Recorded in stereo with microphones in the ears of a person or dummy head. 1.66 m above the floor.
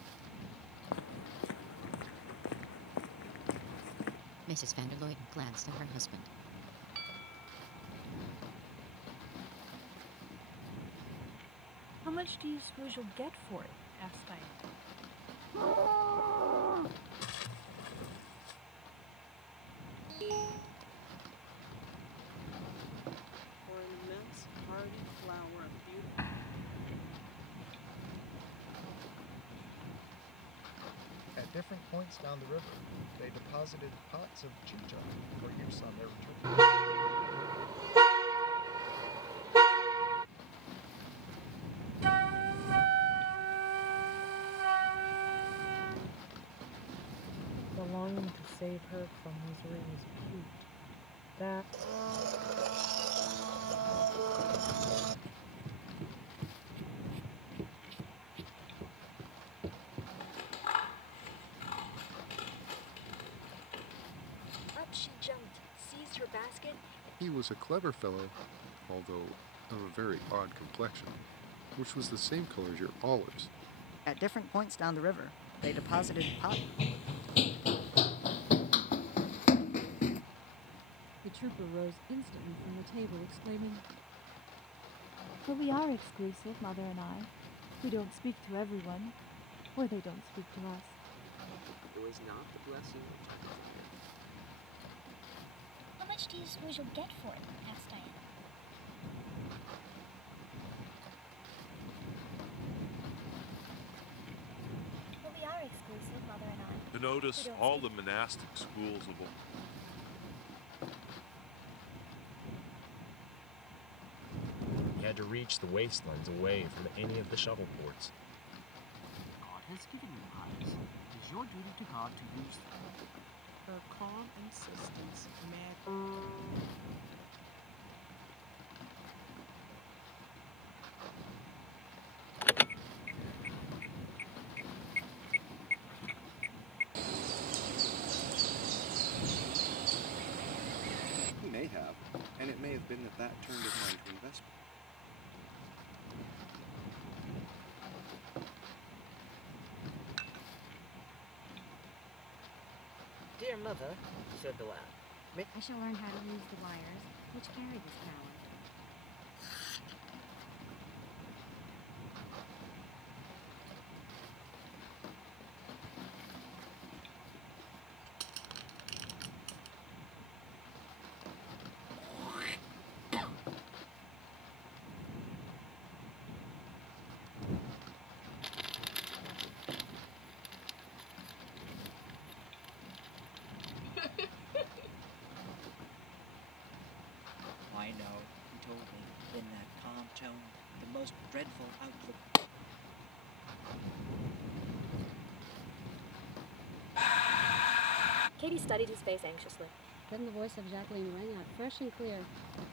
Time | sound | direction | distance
0.9 | footsteps | 70° left (ahead or behind) | ?
4.5 | a woman speaking | 75° right (ahead or behind) | ?
7.0 | a bell | 85° right | ?
12.1 | a woman speaking | 10° right (ahead or behind) | ?
15.5 | a scream | 75° right (ahead or behind) | ?
17.2 | a splash | 80° left | ?
20.1 | an alarm | 45° right (ahead or behind) | ?
23.7 | a woman speaking | 80° left | ?
26.2 | an explosion | 10° left (ahead or behind) | ?
31.4 | a man speaking | 60° left (ahead or behind) | ?
36.4 | a car horn | 20° right (ahead or behind) | ?
42.0 | a flute | 55° right (ahead or behind) | ?
47.8 | a woman speaking | 10° left (ahead or behind) | ?
51.7 | a blender | 80° right | ?
55.2 | running footsteps | 50° right (ahead or behind) | ?
60.2 | scissors | 40° left (ahead or behind) | ?
64.8 | a woman speaking | 55° left (ahead or behind) | ?
67.2 | a man speaking | 65° right (ahead or behind) | ?
74.1 | a man speaking | 60° left (ahead or behind) | ?
75.6 | running footsteps | 30° left (ahead or behind) | ?
81.2 | a woman speaking | 60° right (ahead or behind) | ?
85.5 | a woman speaking | 20° left (ahead or behind) | ?
91.9 | a man speaking | 75° right (ahead or behind) | ?
96.0 | a woman speaking | 30° right (ahead or behind) | ?
105.2 | a woman speaking | 15° right (ahead or behind) | ?
106.9 | a man speaking | 60° left (ahead or behind) | ?
115.0 | a man speaking | 75° left (ahead or behind) | ?
119.4 | a man speaking | 15° left (ahead or behind) | ?
123.7 | a woman speaking | 70° right (ahead or behind) | ?
125.9 | a piano | 20° left (ahead or behind) | ?
132.4 | an alarm | 5° left (ahead or behind) | ?
136.9 | a bird | 45° right (ahead or behind) | ?
141.4 | a man speaking | 50° right (ahead or behind) | ?
143.4 | tearing paper | 60° left (ahead or behind) | ?
150.2 | dishes clattering | 65° right (ahead or behind) | ?
153.4 | a man speaking | 5° right (ahead or behind) | ?
155.5 | a woman speaking | 55° left (ahead or behind) | ?
159.4 | tearing paper | 70° left (ahead or behind) | ?
164.8 | a whoosh | 40° right (ahead or behind) | ?
168.2 | crushing | 70° right (ahead or behind) | ?
172.0 | throat clearing | 5° right (ahead or behind) | ?
178.4 | crumpling | 5° right (ahead or behind) | ?
183.8 | laughter | 50° left (ahead or behind) | ?
187.7 | a man speaking | 55° right (ahead or behind) | ?
192.3 | a clap | 15° left (ahead or behind) | ?
197.0 | breathing | 40° left (ahead or behind) | ?
198.4 | a woman speaking | 30° right (ahead or behind) | ?
200.1 | a woman speaking | 25° right (ahead or behind) | ?